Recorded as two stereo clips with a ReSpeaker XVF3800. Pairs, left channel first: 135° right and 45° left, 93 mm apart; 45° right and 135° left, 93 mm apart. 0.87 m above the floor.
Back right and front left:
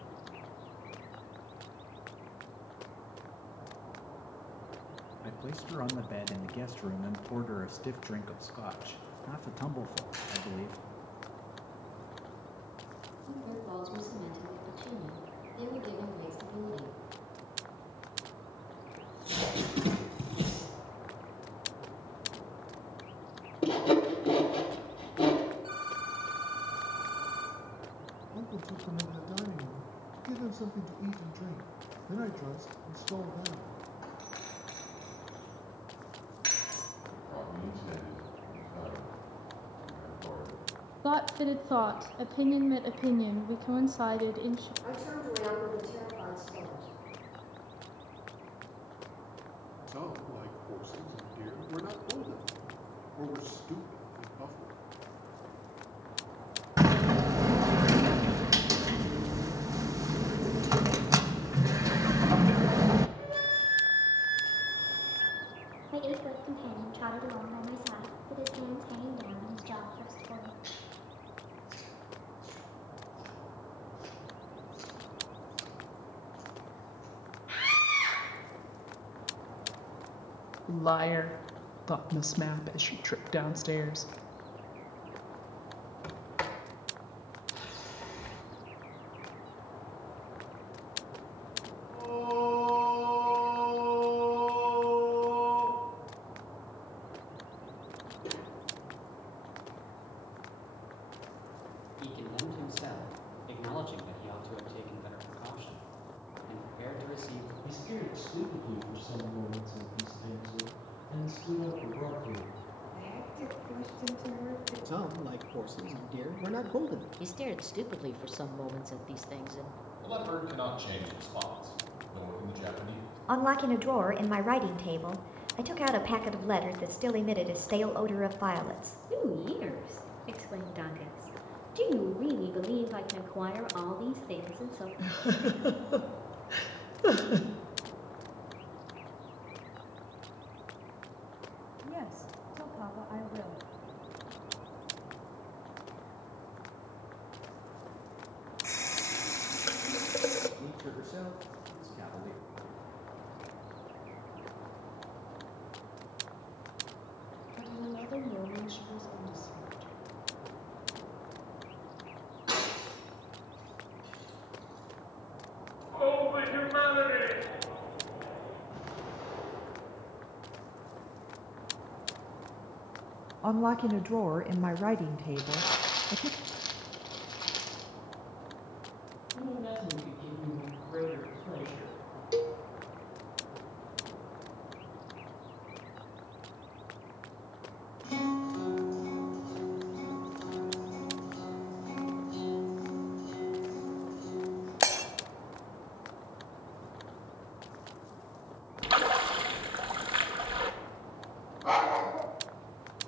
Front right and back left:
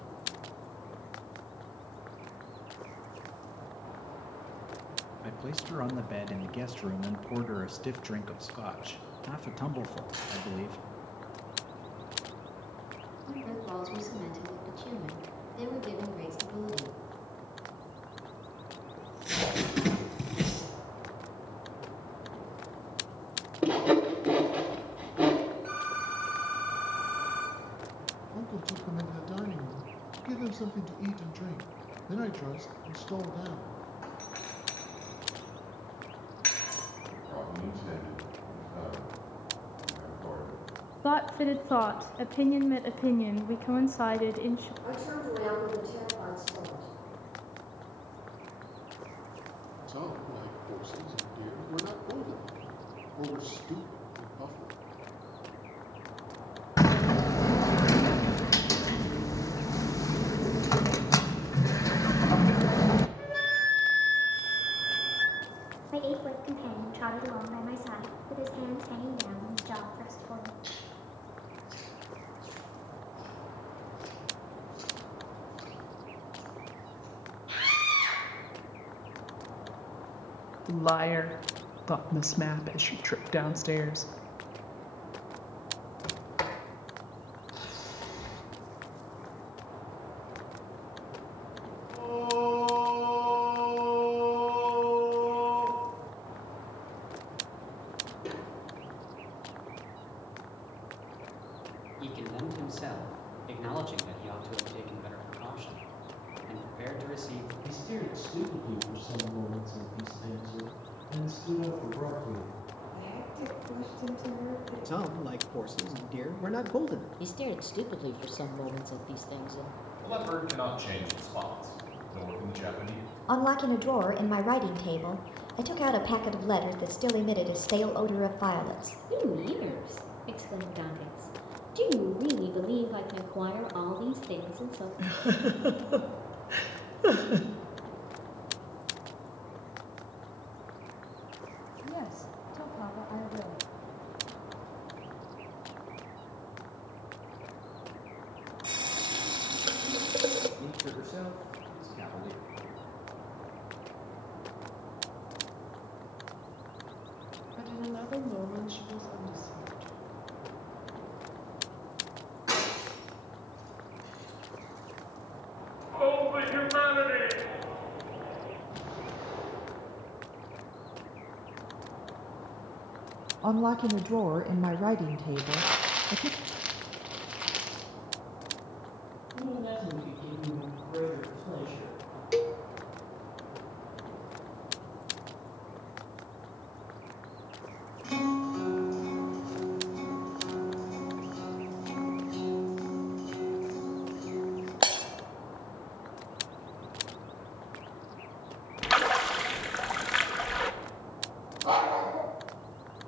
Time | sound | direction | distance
5.2 | a man speaking | 145° right | 0.8 m
10.1 | a camera shutter | 170° left | 5 m
13.3 | a woman speaking | 50° left | 3.5 m
19.0 | tape being pulled | 50° left | 4.5 m
23.6 | sawing | 150° right | 1.6 m
25.6 | a phone ringing | 70° left | 4.5 m
28.3 | a man speaking | 40° left | 0.9 m
34.0 | a doorbell | 105° right | 3 m
37.1 | a man speaking | 160° right | 5 m
41.0 | a woman speaking | 15° left | 0.6 m
44.8 | a woman speaking | 130° left | 3 m
49.9 | a man speaking | 110° left | 1.7 m
56.8 | a sliding door | straight ahead | 0.5 m
63.2 | a flute | 50° left | 3 m
65.9 | a woman speaking | 70° left | 2.5 m
70.6 | chewing | 165° left | 8 m
77.5 | a scream | 155° left | 7 m
80.7 | a woman speaking | 100° right | 0.7 m
86.0 | a sliding door | 80° right | 1.3 m
91.9 | singing | 145° right | 3.5 m
98.2 | a snare drum | 140° right | 7.5 m
102.0 | a man speaking | 140° right | 2.5 m
107.6 | a man speaking | 110° right | 3 m
112.9 | a woman speaking | 150° left | 8 m
114.8 | a man speaking | 40° left | 0.8 m
117.2 | a man speaking | 35° right | 0.8 m
120.0 | a man speaking | 75° left | 4 m
123.3 | a woman speaking | 25° right | 1.0 m
129.1 | a woman speaking | 120° left | 1.5 m
135.0 | a giggle | 175° right | 0.8 m
141.8 | a woman speaking | 10° right | 1.2 m
148.6 | a running tap | 165° left | 0.5 m
150.6 | a man speaking | 90° left | 1.5 m
157.6 | a woman speaking | 150° right | 1.5 m
162.5 | breaking glass | 85° left | 3.5 m
165.9 | a shout | 155° right | 8.5 m
168.7 | an explosion | 170° left | 5.5 m
173.4 | a woman speaking | 115° left | 0.5 m
175.4 | crumpling | 150° right | 1.0 m
179.3 | a woman speaking | 140° left | 5.5 m
182.3 | a cowbell | 50° left | 0.6 m
188.0 | a guitar | 140° right | 5 m
194.8 | breaking glass | 100° left | 0.6 m
198.8 | a splash | 45° left | 0.8 m
201.6 | a dog barking | 135° left | 1.7 m